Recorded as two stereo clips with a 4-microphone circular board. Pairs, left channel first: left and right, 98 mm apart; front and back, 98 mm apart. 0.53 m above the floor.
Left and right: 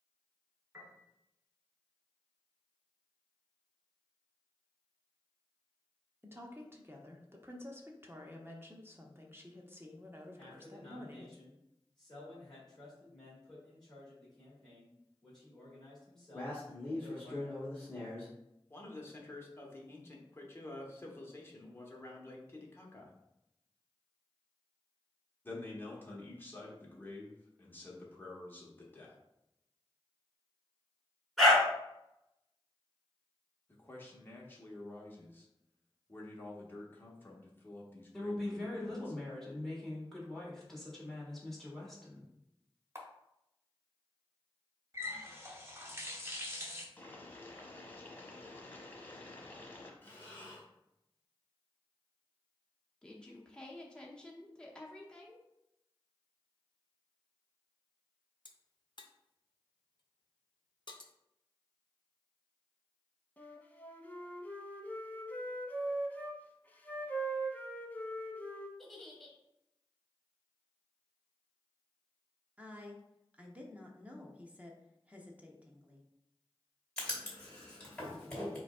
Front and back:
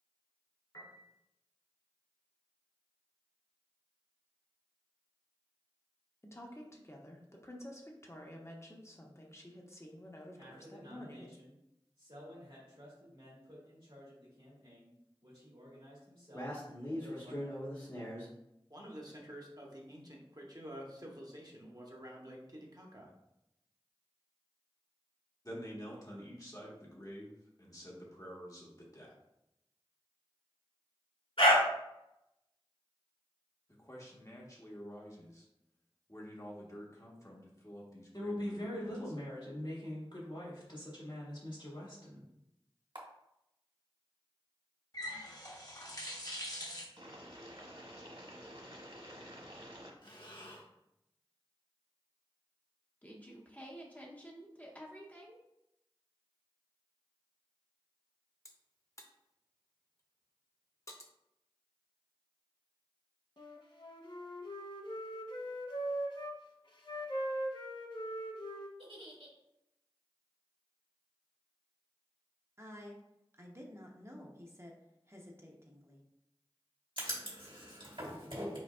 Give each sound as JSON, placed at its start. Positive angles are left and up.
{"t": 0.7, "sound": "a piano", "azimuth_deg": -25, "distance_m": 2.0}
{"t": 6.2, "sound": "a woman speaking", "azimuth_deg": -40, "distance_m": 0.8}
{"t": 10.4, "sound": "a man speaking", "azimuth_deg": 175, "distance_m": 1.5}
{"t": 16.3, "sound": "a man speaking", "azimuth_deg": 30, "distance_m": 1.2}
{"t": 18.7, "sound": "a man speaking", "azimuth_deg": 145, "distance_m": 1.0}
{"t": 25.4, "sound": "a man speaking", "azimuth_deg": 30, "distance_m": 1.2}
{"t": 31.4, "sound": "a dog barking", "azimuth_deg": 0, "distance_m": 1.6}
{"t": 33.7, "sound": "a man speaking", "azimuth_deg": 35, "distance_m": 1.0}
{"t": 38.1, "sound": "a woman speaking", "azimuth_deg": 5, "distance_m": 1.6}
{"t": 43.0, "sound": "a camera shutter", "azimuth_deg": -150, "distance_m": 1.1}
{"t": 44.9, "sound": "a running tap", "azimuth_deg": -35, "distance_m": 0.8}
{"t": 47.0, "sound": "boiling", "azimuth_deg": 160, "distance_m": 1.0}
{"t": 50.0, "sound": "breathing", "azimuth_deg": 25, "distance_m": 1.3}
{"t": 53.0, "sound": "a woman speaking", "azimuth_deg": 30, "distance_m": 0.7}
{"t": 58.5, "sound": "a crack", "azimuth_deg": 55, "distance_m": 0.6}
{"t": 63.4, "sound": "a flute", "azimuth_deg": 20, "distance_m": 0.7}
{"t": 68.8, "sound": "a giggle", "azimuth_deg": 175, "distance_m": 1.3}
{"t": 72.6, "sound": "a woman speaking", "azimuth_deg": -155, "distance_m": 0.8}
{"t": 77.0, "sound": "writing", "azimuth_deg": 170, "distance_m": 2.5}